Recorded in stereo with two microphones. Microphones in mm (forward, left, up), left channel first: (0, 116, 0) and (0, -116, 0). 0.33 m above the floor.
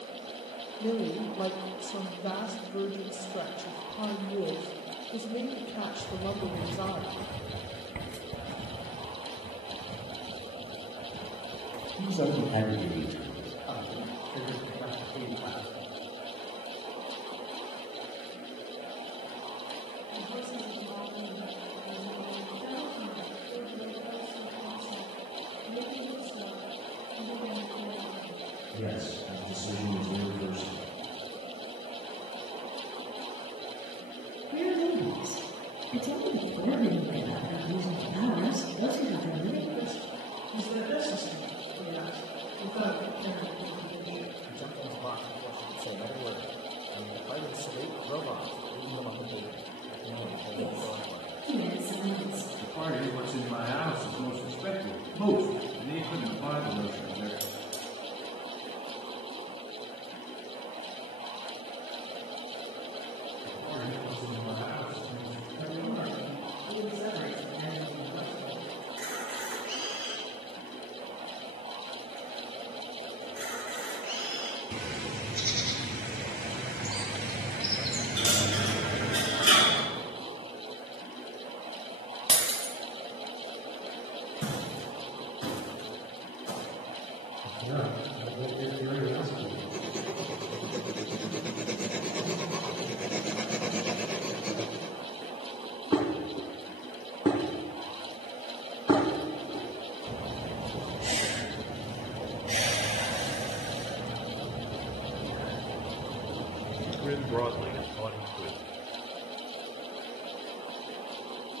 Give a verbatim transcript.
Millie, like some vast virgin stretch of pine woods, was made to catch the lumberman's eye. Who's up to aggregate? Yes, that decision is irreversible. Where is? It's only flirting with about using flowers. What's he doing? He's an assistant, he asked, without apparent information. He jumped on the box before she could say another word. And the fight of the salute drove off, leaving them on the table. Yes, he had silence. The party of what's in my house is most respected. Most. And they couldn't buy the notion there. Broadly and thought he could.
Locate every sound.
0.8 s a woman speaking: 25° left (ahead or behind), 1.6 m
6.0 s writing: 50° right (ahead or behind), 1.0 m
12.0 s a man speaking: 25° left (ahead or behind), 1.8 m
13.7 s a man speaking: 20° left (ahead or behind), 3 m
20.1 s a woman speaking: 20° right (ahead or behind), 3 m
22.6 s a woman speaking: 65° right (ahead or behind), 9.5 m
28.7 s a man speaking: 45° right (ahead or behind), 4 m
34.5 s a woman speaking: 35° right (ahead or behind), 4.5 m
39.8 s a woman speaking: 85° right, 8.5 m
44.5 s a man speaking: 20° left (ahead or behind), 1.3 m
50.5 s a woman speaking: 80° right, 6 m
52.6 s a man speaking: 5° left (ahead or behind), 3 m
57.4 s cutlery clinking: 75° right (ahead or behind), 3.5 m
63.5 s a man speaking: 75° right (ahead or behind), 5.5 m
65.6 s a man speaking: 70° right (ahead or behind), 9.5 m
68.8 s a camera shutter: 55° right (ahead or behind), 5.5 m
74.7 s a bird: 45° right (ahead or behind), 2.5 m
78.2 s a dropped coin: 75° right (ahead or behind), 9.5 m
82.3 s breaking glass: 25° right (ahead or behind), 1.7 m
84.4 s footsteps: 60° right (ahead or behind), 4.5 m; by 86.7 s 75° right (ahead or behind), 4.5 m
87.4 s a man speaking: 80° right, 8.5 m
89.7 s writing: 5° right (ahead or behind), 0.9 m
95.9 s dishes clattering: 20° right (ahead or behind), 3 m
100.1 s breathing: 30° right (ahead or behind), 1.1 m
106.9 s a man speaking: 5° left (ahead or behind), 1.0 m